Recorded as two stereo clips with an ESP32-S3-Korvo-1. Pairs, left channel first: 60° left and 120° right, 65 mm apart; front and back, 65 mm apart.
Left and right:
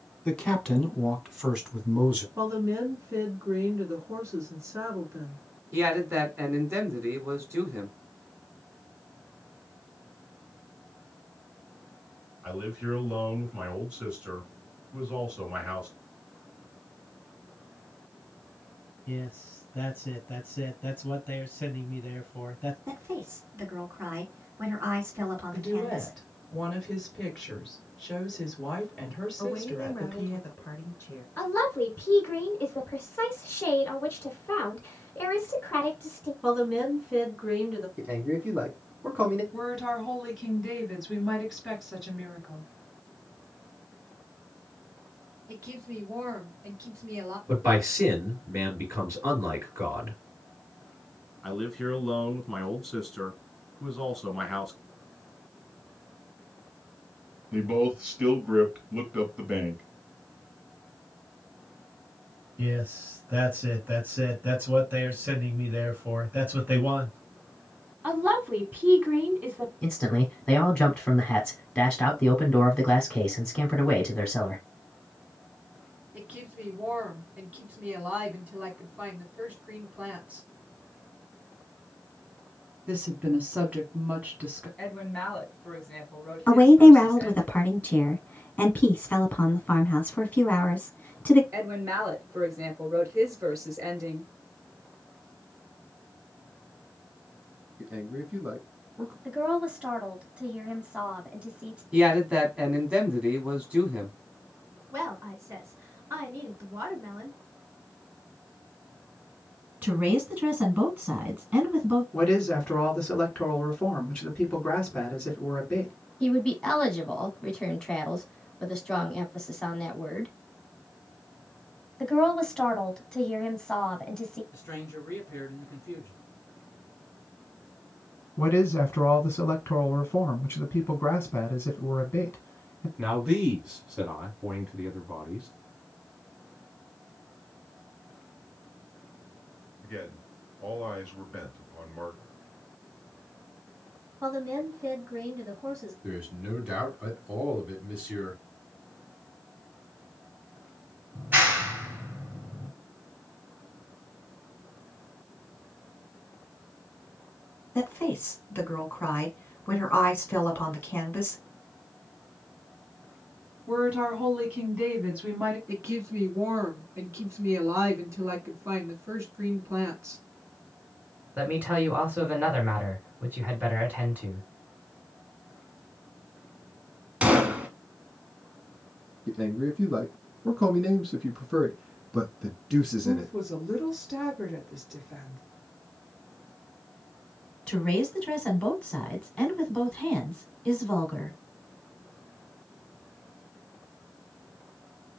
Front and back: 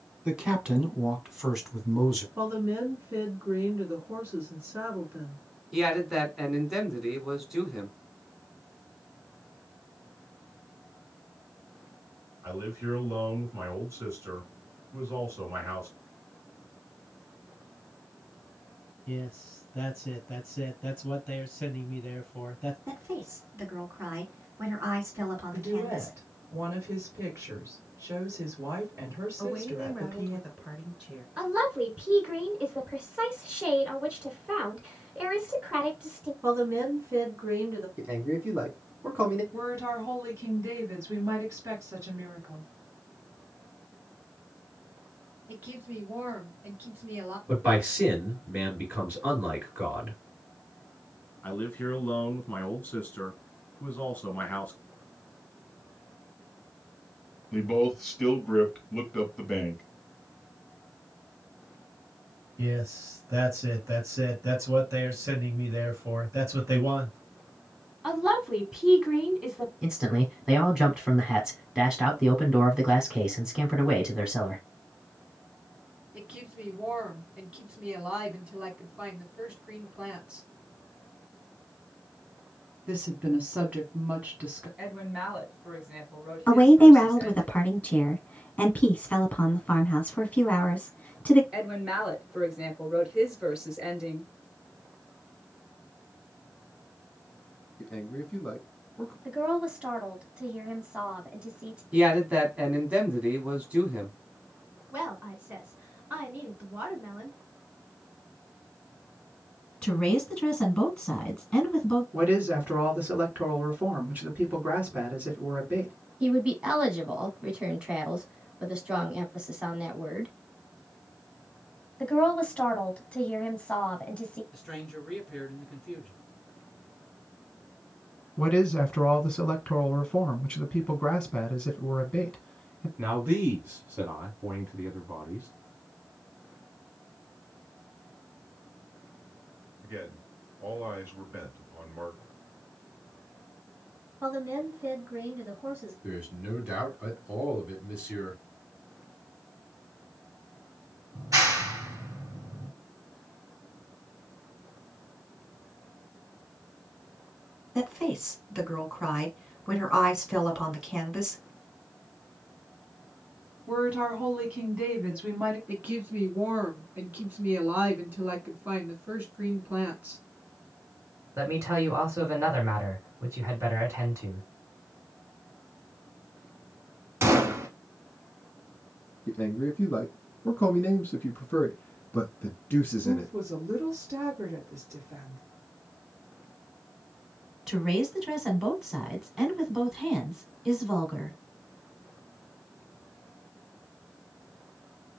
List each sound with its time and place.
0.2 s a man speaking: 120° left, 1.2 m; by 2.3 s 80° right, 1.0 m
2.4 s a woman speaking: 140° right, 2 m
5.7 s a man speaking: 100° right, 1.4 m
12.4 s a man speaking: 170° left, 2.5 m
19.1 s a man speaking: 60° left, 1.2 m
22.9 s a woman speaking: 150° right, 2 m
25.5 s a woman speaking: 145° left, 2.5 m
29.4 s a woman speaking: 105° left, 1.9 m
31.4 s a woman speaking: 115° left, 1.9 m
36.4 s a woman speaking: 165° left, 2.5 m
38.0 s a man speaking: 160° right, 1.4 m
39.5 s a woman speaking: 150° left, 2.5 m
45.5 s a woman speaking: 135° right, 2.5 m
47.5 s a man speaking: 135° right, 2.5 m
51.4 s a man speaking: 25° right, 1.2 m
57.5 s a man speaking: 80° right, 1.6 m
62.6 s a man speaking: 170° right, 2 m
68.0 s a woman speaking: 110° right, 1.1 m
69.8 s a man speaking: 120° left, 1.1 m
76.1 s a woman speaking: 140° right, 1.3 m
82.9 s a woman speaking: 150° right, 1.2 m
84.8 s a woman speaking: 125° left, 1.6 m
86.5 s a woman speaking: 30° left, 1.1 m
91.5 s a woman speaking: 105° right, 1.6 m
97.8 s a man speaking: 75° right, 1.3 m
99.2 s a woman speaking: 150° right, 1.0 m
101.9 s a man speaking: 165° right, 1.1 m
104.9 s a woman speaking: 130° right, 2 m
109.8 s a woman speaking: 70° right, 2 m
112.1 s a man speaking: 130° left, 1.8 m
116.2 s a woman speaking: 130° left, 1.1 m
122.0 s a woman speaking: 5° left, 1.0 m
124.5 s a man speaking: 85° left, 2 m
128.4 s a man speaking: 70° left, 1.3 m
133.0 s a man speaking: 175° left, 1.3 m
139.8 s a man speaking: 135° left, 2.5 m
144.2 s a woman speaking: 140° right, 2.5 m
146.0 s a man speaking: 165° right, 1.6 m
151.2 s a clap: 175° right, 1.9 m
157.8 s a woman speaking: 100° left, 1.5 m
163.7 s a woman speaking: 150° right, 1.3 m
165.7 s a woman speaking: 130° right, 1.5 m
171.4 s a man speaking: 170° right, 2 m
177.2 s a gunshot: straight behind, 0.8 m
179.3 s a man speaking: 45° right, 1.4 m
183.0 s a woman speaking: 155° left, 2.5 m
187.7 s a woman speaking: 110° left, 1.3 m